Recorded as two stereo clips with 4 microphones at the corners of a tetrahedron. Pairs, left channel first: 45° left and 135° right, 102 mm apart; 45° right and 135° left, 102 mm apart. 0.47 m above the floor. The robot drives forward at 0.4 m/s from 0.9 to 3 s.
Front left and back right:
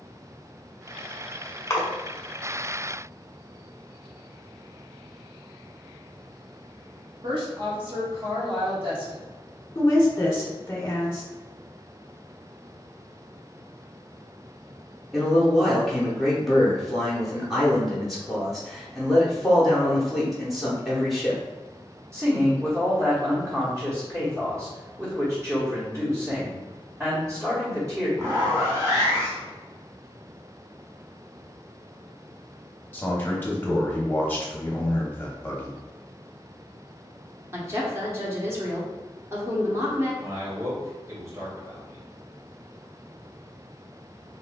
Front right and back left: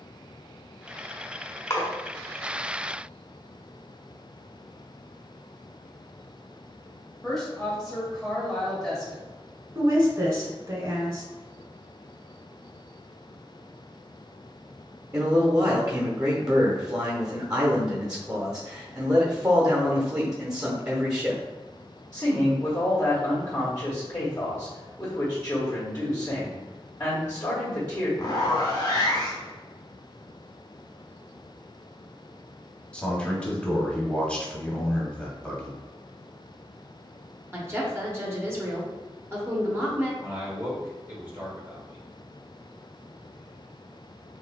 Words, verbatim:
First Officer Carlyle Destin. "Who is this?" they asked. In a little while came a great bird, flying with an island in its claws, and let it fall down on the fleet, and sunk every ship. Singing with all that unconscious pathos with which children do sing, and starting to tear... Sauntering to the door, he watched for the owner of that buggy. Like Jephthah, judge of Israel, of whom the mock man... When I awoke, it was dark about me.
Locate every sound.
1.7 s a splash: straight ahead, 0.8 m
7.2 s a woman speaking: 130° right, 1.6 m
9.8 s a woman speaking: 100° left, 1.2 m
15.1 s a man speaking: 135° left, 0.8 m
22.1 s a man speaking: 110° right, 1.6 m
28.2 s a zipper: 85° right, 1.4 m
32.9 s a man speaking: 15° left, 0.8 m
37.5 s a woman speaking: 175° right, 1.0 m
40.2 s a man speaking: 170° right, 1.5 m